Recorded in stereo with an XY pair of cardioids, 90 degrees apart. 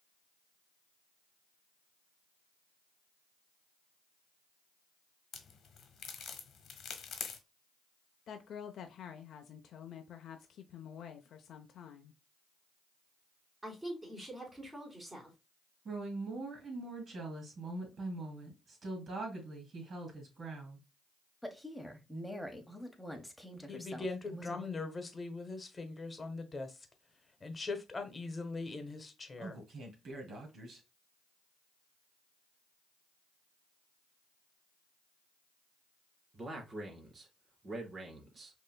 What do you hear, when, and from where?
5.3 s a crack: 65° left, 1.2 m
8.3 s a woman speaking: 70° left, 0.6 m
13.6 s a woman speaking: 20° right, 3 m
15.8 s a woman speaking: 50° right, 3 m
21.4 s a woman speaking: 5° right, 1.3 m
23.7 s a woman speaking: 25° left, 1.2 m
29.4 s a man speaking: 65° right, 2 m
36.3 s a man speaking: 50° right, 2.5 m